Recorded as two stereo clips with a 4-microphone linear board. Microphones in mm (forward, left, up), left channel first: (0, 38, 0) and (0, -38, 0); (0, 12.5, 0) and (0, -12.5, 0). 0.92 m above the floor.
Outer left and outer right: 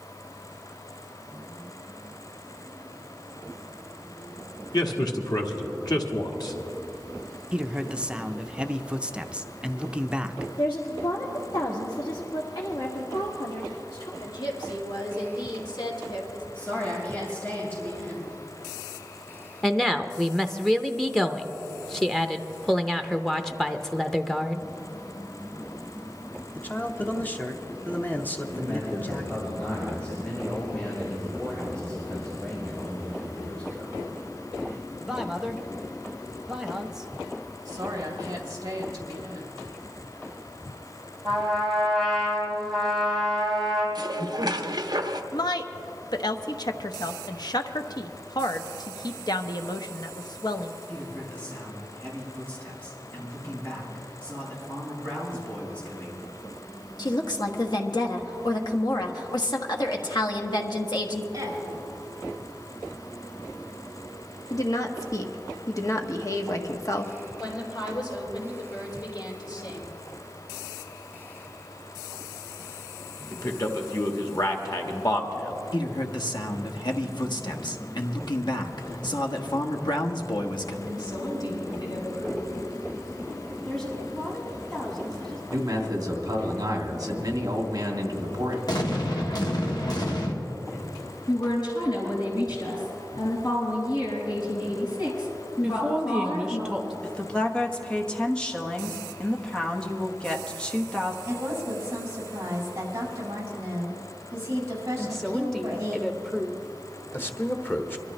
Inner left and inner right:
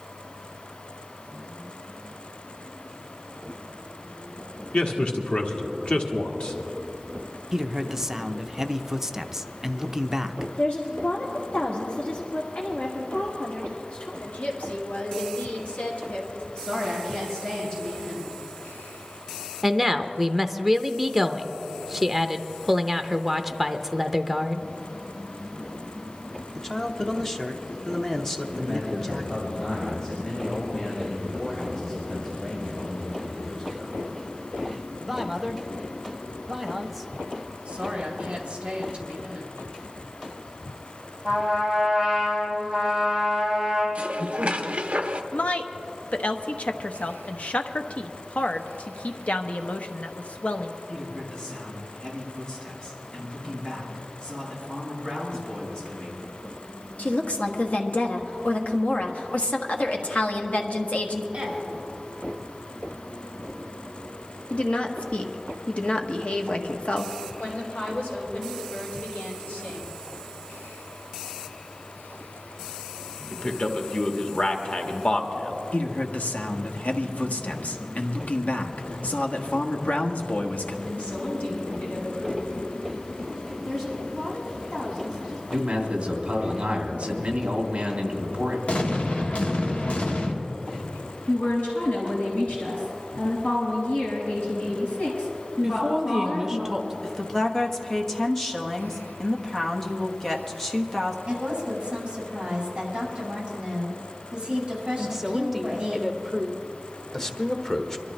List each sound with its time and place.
4.7 s a man speaking: 60° left (ahead or behind), 1.6 m
7.5 s a man speaking: 15° right (ahead or behind), 0.6 m
10.6 s a woman speaking: 80° left, 1.6 m
14.2 s a woman speaking: 70° left (ahead or behind), 2 m
16.6 s a woman speaking: 25° left (ahead or behind), 5 m
19.6 s a woman speaking: 5° left (ahead or behind), 0.5 m
26.6 s a man speaking: 20° left (ahead or behind), 0.9 m
28.5 s a man speaking: 20° left (ahead or behind), 3 m
35.0 s a man speaking: 5° right (ahead or behind), 1.0 m
37.6 s a woman speaking: 45° right (ahead or behind), 2.5 m
41.2 s a trumpet: 5° left (ahead or behind), 5.5 m
44.0 s dishes clattering: 60° right (ahead or behind), 0.8 m
45.3 s a woman speaking: 65° left (ahead or behind), 0.9 m
50.9 s a man speaking: 20° left (ahead or behind), 6 m
57.0 s a woman speaking: 65° left (ahead or behind), 1.4 m
61.3 s a woman speaking: 40° right (ahead or behind), 5.5 m
64.5 s a woman speaking: 45° left (ahead or behind), 1.1 m
67.4 s a woman speaking: 70° left (ahead or behind), 4.5 m
73.3 s a man speaking: 50° left (ahead or behind), 1.6 m
75.7 s a man speaking: 75° left (ahead or behind), 1.2 m
80.9 s a woman speaking: 65° left (ahead or behind), 6.5 m
83.6 s a woman speaking: 5° left (ahead or behind), 6 m
85.5 s a man speaking: 50° right (ahead or behind), 2 m
88.7 s an explosion: 65° left (ahead or behind), 1.5 m
91.3 s a woman speaking: 70° left (ahead or behind), 5.5 m
95.6 s a woman speaking: 10° right (ahead or behind), 0.8 m
97.0 s a woman speaking: 15° left (ahead or behind), 1.3 m
101.2 s a woman speaking: 35° right (ahead or behind), 5.5 m
105.0 s a woman speaking: centre (ahead or behind), 0.8 m
107.1 s a man speaking: 25° left (ahead or behind), 1.0 m